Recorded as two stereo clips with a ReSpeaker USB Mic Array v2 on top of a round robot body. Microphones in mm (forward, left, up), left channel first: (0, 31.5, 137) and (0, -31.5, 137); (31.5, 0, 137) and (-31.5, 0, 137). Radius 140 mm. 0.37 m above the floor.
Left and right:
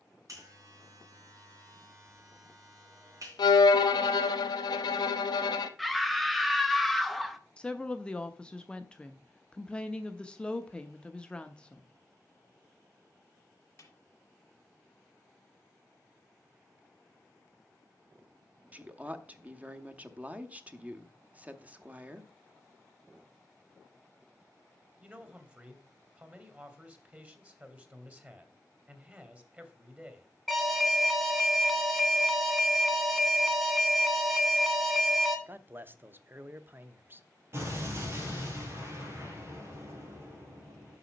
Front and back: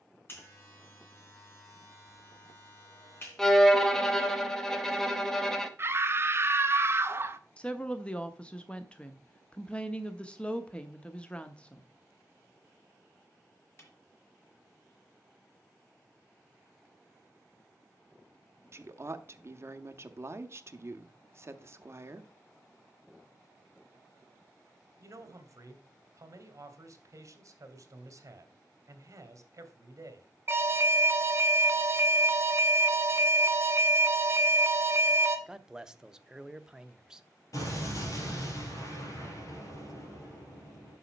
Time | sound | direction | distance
0.3 | a buzzer | 55° right | 3.5 m
3.4 | a violin | 85° left | 0.5 m
5.8 | a scream | straight behind | 1.1 m
7.6 | a woman speaking | 45° left | 1.0 m
13.8 | a snare drum | 45° left | 2.5 m
18.7 | a woman speaking | 150° right | 1.1 m
25.0 | a man speaking | 150° right | 1.9 m
30.5 | an alarm | 175° right | 2 m
35.5 | a man speaking | 110° right | 0.9 m
37.5 | an explosion | 35° right | 3 m